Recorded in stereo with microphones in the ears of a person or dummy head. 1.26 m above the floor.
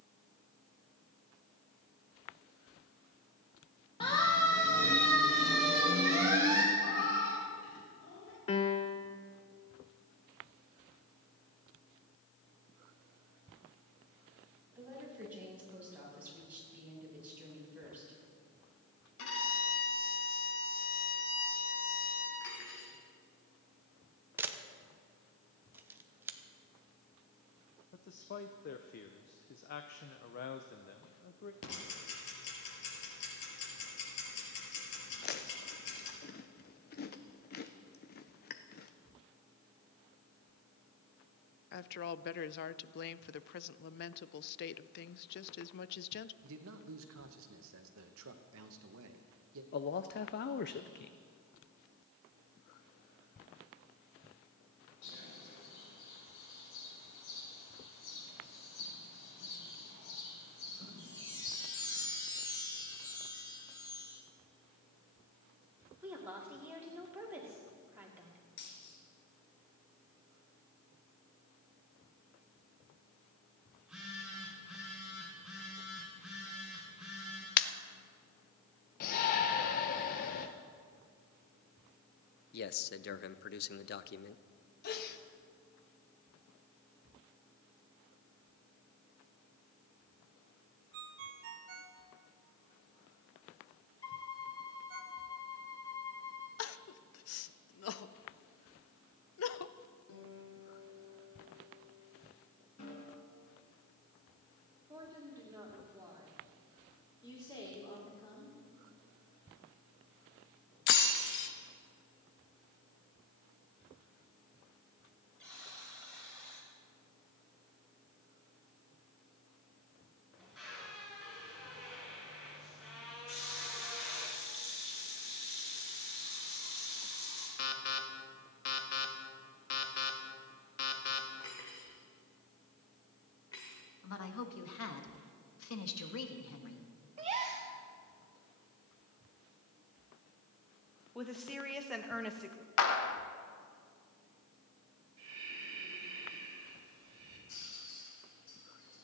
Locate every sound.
4.0 s a siren: 25° left (ahead or behind), 2 m; by 6.7 s 20° right (ahead or behind), 2.5 m
6.8 s a cat meowing: 70° left (ahead or behind), 3 m
8.5 s a piano: 30° left (ahead or behind), 0.7 m
14.8 s a woman speaking: 10° right (ahead or behind), 7.5 m
19.2 s a violin: 80° left, 4 m
22.4 s cutlery clinking: 75° left (ahead or behind), 4.5 m
24.4 s a camera shutter: 10° right (ahead or behind), 0.9 m
27.9 s a man speaking: 50° left (ahead or behind), 0.6 m
31.6 s ticking: 65° left (ahead or behind), 4.5 m
35.2 s chewing: 45° left (ahead or behind), 0.7 m
41.7 s a woman speaking: 55° left (ahead or behind), 0.5 m
46.4 s a man speaking: 65° right (ahead or behind), 1.1 m
49.7 s a man speaking: 50° left (ahead or behind), 0.5 m
55.0 s a bird: 65° left (ahead or behind), 6 m
61.0 s a chime: 20° left (ahead or behind), 1.9 m
66.0 s a woman speaking: 10° right (ahead or behind), 2.5 m
68.6 s a dropped coin: 55° left (ahead or behind), 3.5 m
73.8 s a phone buzzing: centre (ahead or behind), 6 m
77.6 s a pop: 45° left (ahead or behind), 0.6 m
79.0 s a shout: 50° left (ahead or behind), 0.7 m
82.5 s a man speaking: 50° left (ahead or behind), 0.5 m
84.8 s a sneeze: 50° left (ahead or behind), 1.3 m
90.9 s a ringtone: 60° right (ahead or behind), 1.0 m
94.0 s a violin: 20° left (ahead or behind), 0.7 m
96.6 s crying: 70° left (ahead or behind), 0.5 m
100.1 s a guitar: 75° left (ahead or behind), 2 m
102.8 s a snare drum: 40° left (ahead or behind), 5.5 m
104.9 s a woman speaking: 20° right (ahead or behind), 3 m
107.2 s a woman speaking: 25° left (ahead or behind), 4.5 m
110.9 s breaking glass: 50° left (ahead or behind), 0.8 m
115.4 s a buzzer: 5° left (ahead or behind), 6 m
120.3 s a squeak: centre (ahead or behind), 7.5 m
123.3 s a running tap: 35° left (ahead or behind), 3.5 m
127.6 s an alarm: 50° left (ahead or behind), 1.5 m
131.4 s cutlery clinking: 25° left (ahead or behind), 2.5 m
134.0 s a woman speaking: 80° left, 1.4 m
137.2 s a gasp: 30° right (ahead or behind), 1.1 m
141.2 s a woman speaking: centre (ahead or behind), 1.1 m
142.8 s a clap: 75° left (ahead or behind), 1.1 m
145.2 s breathing: 30° right (ahead or behind), 7.5 m
147.5 s a rattle: 65° left (ahead or behind), 7.5 m